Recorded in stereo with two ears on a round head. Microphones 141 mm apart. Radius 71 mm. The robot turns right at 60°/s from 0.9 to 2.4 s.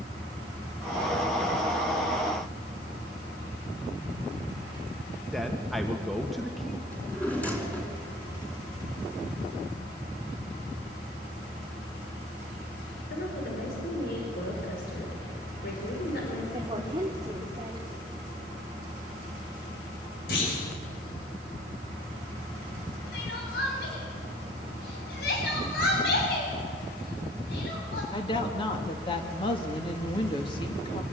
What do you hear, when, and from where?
5.3 s a man speaking: centre (ahead or behind), 1.6 m
6.9 s a drawer: 10° left (ahead or behind), 3.5 m
13.1 s a woman speaking: 65° left (ahead or behind), 5 m
16.5 s a woman speaking: 25° right (ahead or behind), 3 m
20.3 s a clunk: 70° left (ahead or behind), 9 m
23.1 s crying: 70° left (ahead or behind), 6.5 m
28.1 s a woman speaking: 35° left (ahead or behind), 3 m